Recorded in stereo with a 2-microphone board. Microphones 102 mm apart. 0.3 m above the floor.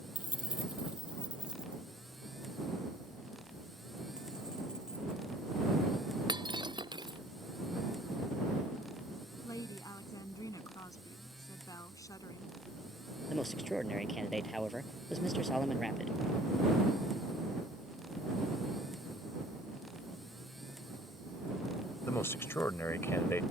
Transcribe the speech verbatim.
Lady Alexandrina Crosby, said Belle, shuddering. The most extraordinary candidate, however, was Mister Solomon Rapid. The most extraordinary candidate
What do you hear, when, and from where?
0.1 s keys jangling: 15° right (ahead or behind); by 5.3 s 5° right (ahead or behind)
6.3 s breaking glass: 50° right (ahead or behind)
9.4 s a woman speaking: 40° left (ahead or behind)
13.3 s a man speaking: centre (ahead or behind)
22.1 s a man speaking: 25° left (ahead or behind)